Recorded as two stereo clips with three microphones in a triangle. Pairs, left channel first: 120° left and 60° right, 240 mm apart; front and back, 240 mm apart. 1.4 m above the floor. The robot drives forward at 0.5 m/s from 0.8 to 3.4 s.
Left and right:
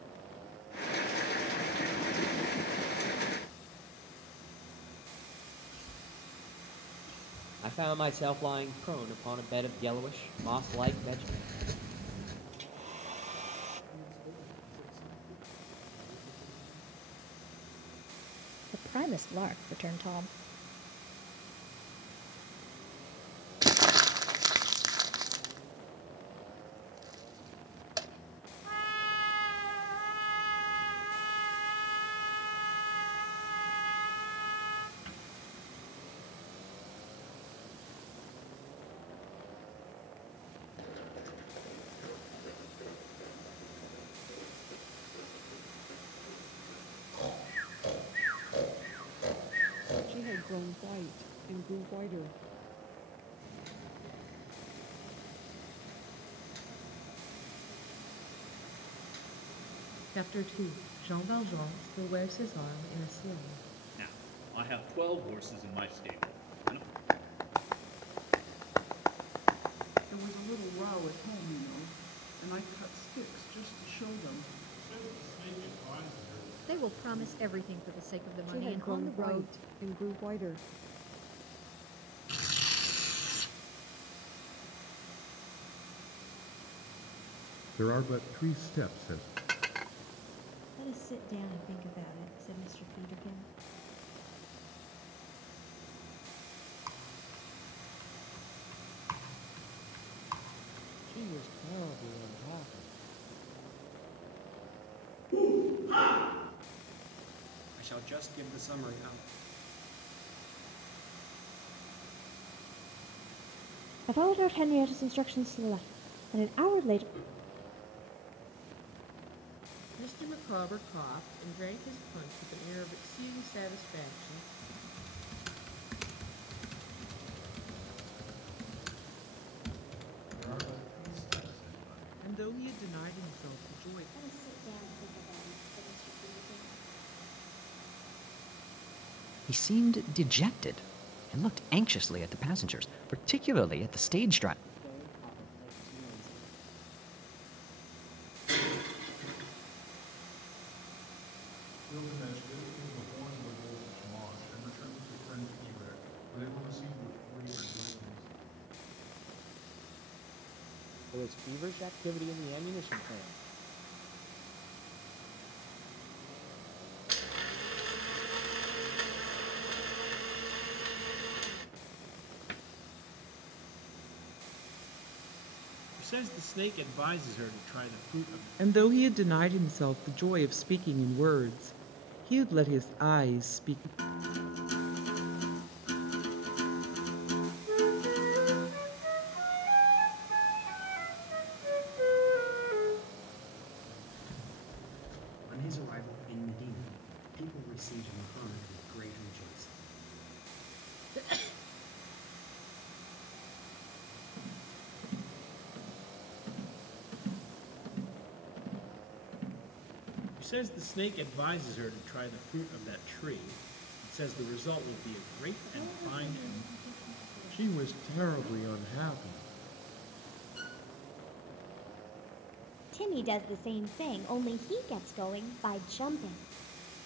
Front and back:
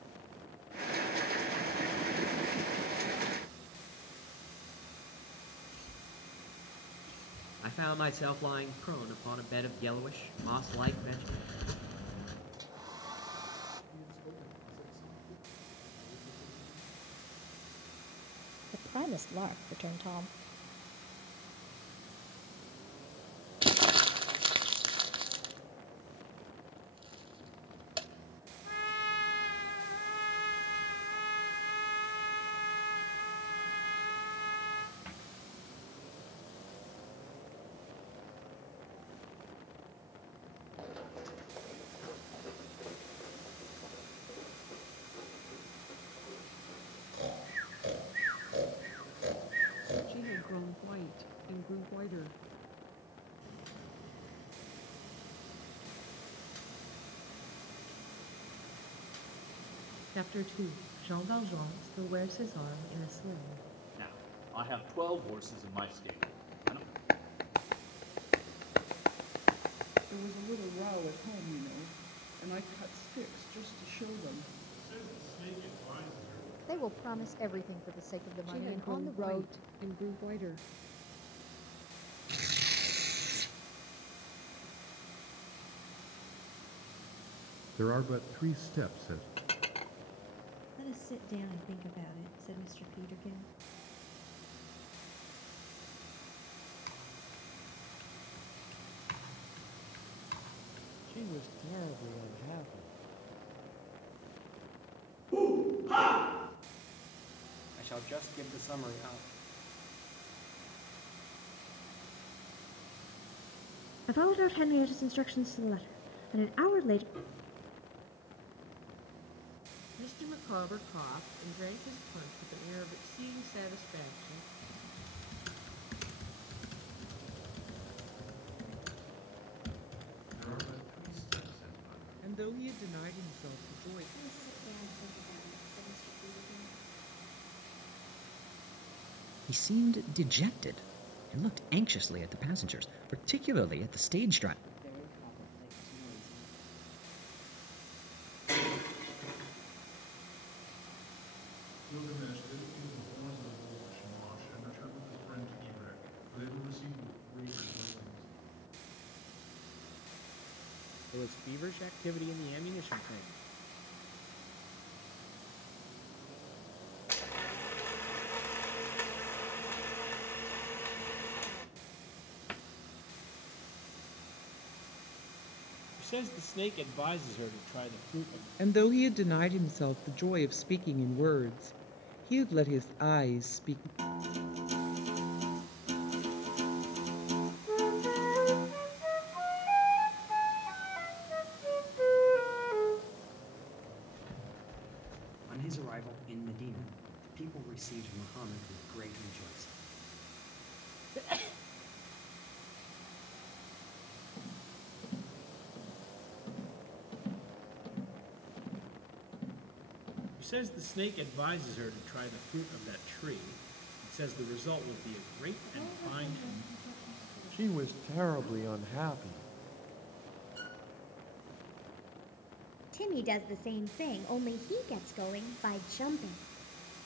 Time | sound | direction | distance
5.7 | a cough | 150° left | 3 m
7.6 | a man speaking | 5° left | 1.2 m
10.4 | writing | 10° right | 1.4 m
12.5 | a hair dryer | 115° right | 0.8 m
13.9 | a man speaking | 35° right | 3.5 m
18.7 | a woman speaking | 120° right | 0.7 m
23.6 | crumpling | 125° right | 1.1 m
28.6 | a trumpet | 40° right | 1.5 m
35.0 | a cupboard door | 95° left | 7 m
40.8 | running footsteps | 95° left | 2.5 m
47.1 | snoring | 145° left | 4 m
50.1 | a woman speaking | straight ahead | 0.8 m
53.4 | boiling | 15° right | 5.5 m
60.1 | a woman speaking | 150° left | 1.8 m
64.0 | a man speaking | 105° right | 2.5 m
65.8 | tapping | 45° left | 0.6 m
70.1 | a woman speaking | 130° left | 2.5 m
74.8 | a man speaking | straight ahead | 9.5 m
76.7 | a woman speaking | 75° right | 0.6 m
78.5 | a woman speaking | 140° right | 1.0 m
82.3 | tearing paper | 130° left | 0.9 m
87.8 | a man speaking | 150° left | 0.8 m
89.4 | dishes clattering | 30° left | 0.5 m
90.8 | a woman speaking | 60° left | 1.4 m
96.9 | typing on a keyboard | 140° right | 4 m
101.1 | a man speaking | 60° left | 0.8 m
105.3 | a shout | 90° left | 2 m
107.8 | a man speaking | 80° right | 3 m
114.1 | a woman speaking | 5° right | 0.5 m
117.1 | a piano | 90° left | 2.5 m
120.0 | a woman speaking | 155° left | 1.1 m
124.6 | typing on a keyboard | 30° left | 1.9 m
130.4 | a man speaking | straight ahead | 10 m
132.2 | a woman speaking | 140° left | 1.0 m
134.2 | a woman speaking | 50° left | 3.5 m
139.5 | a man speaking | 155° right | 0.6 m
144.6 | a woman speaking | 55° left | 3 m
148.5 | breaking glass | 80° right | 3.5 m
151.9 | a man speaking | 15° left | 8.5 m
157.5 | a squeak | 100° left | 0.7 m
161.1 | a man speaking | 5° left | 0.6 m
162.9 | a clap | 75° left | 6 m
167.1 | a blender | 80° right | 1.2 m
172.5 | a cupboard door | 85° left | 1.2 m
176.0 | a man speaking | 65° right | 1.3 m
178.6 | a woman speaking | 40° right | 0.6 m
184.0 | a guitar | 120° left | 1.6 m
187.7 | a flute | 90° right | 2.5 m
193.8 | writing | 85° left | 7.5 m
195.5 | a man speaking | 90° left | 3 m
201.2 | a sneeze | 100° right | 1.1 m
204.4 | a rattle | 70° right | 1.6 m
210.4 | a man speaking | 150° left | 1.9 m
215.7 | a woman speaking | 25° right | 3 m
217.5 | a man speaking | 100° left | 1.5 m
220.6 | a violin | 145° left | 1.8 m
222.9 | a woman speaking | 55° left | 1.3 m